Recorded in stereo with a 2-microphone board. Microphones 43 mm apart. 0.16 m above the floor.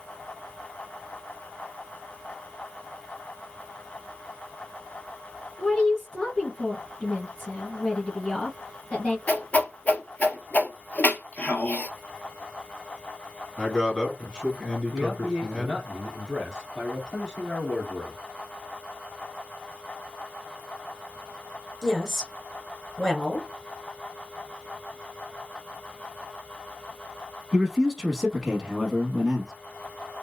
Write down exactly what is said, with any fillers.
What are you stopping for? demanded Sam, ready to be off. But then... Ow. I got up and shook Andy Tucker's hand. We not need dress by replenishing our wardrobe. Yes. Well? He refused to reciprocate, however, when asked.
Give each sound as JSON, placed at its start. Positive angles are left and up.
{"t": 5.6, "sound": "a woman speaking", "side_deg": 15, "distance_m": 1.8}
{"t": 9.3, "sound": "a whoosh", "side_deg": 40, "distance_m": 0.8}
{"t": 13.6, "sound": "a man speaking", "side_deg": 15, "distance_m": 1.7}
{"t": 14.9, "sound": "a man speaking", "side_deg": -15, "distance_m": 2.5}
{"t": 21.8, "sound": "a woman speaking", "side_deg": 5, "distance_m": 2.0}
{"t": 27.5, "sound": "a man speaking", "side_deg": -10, "distance_m": 1.0}